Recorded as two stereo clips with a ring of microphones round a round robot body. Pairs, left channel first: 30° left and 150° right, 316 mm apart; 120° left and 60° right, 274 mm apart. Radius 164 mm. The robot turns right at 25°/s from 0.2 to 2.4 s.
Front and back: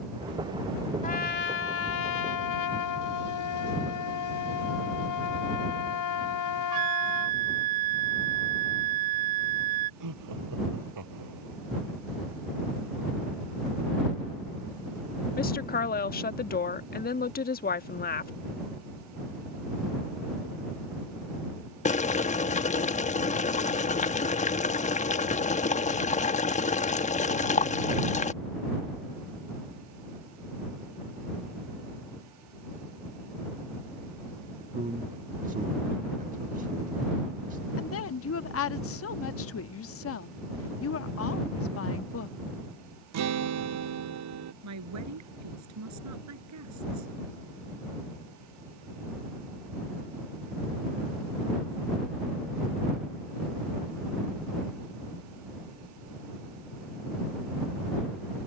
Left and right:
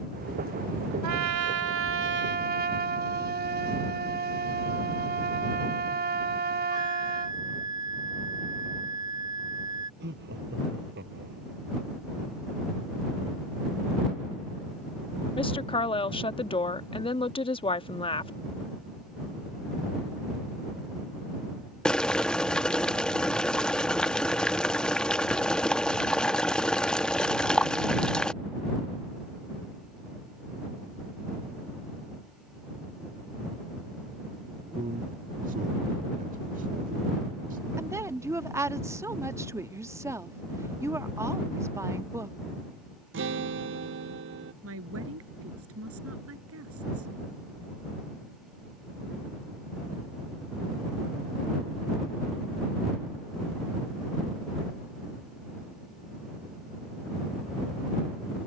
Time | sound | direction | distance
1.0 | a trumpet | 40° right | ?
6.7 | a flute | 135° right | ?
10.0 | laughter | 120° right | ?
15.4 | a woman speaking | 65° left | ?
21.9 | boiling | 35° left | ?
34.8 | a man speaking | 100° right | ?
37.8 | a woman speaking | 15° left | ?
43.1 | a guitar | 110° right | ?
44.6 | a woman speaking | 110° right | ?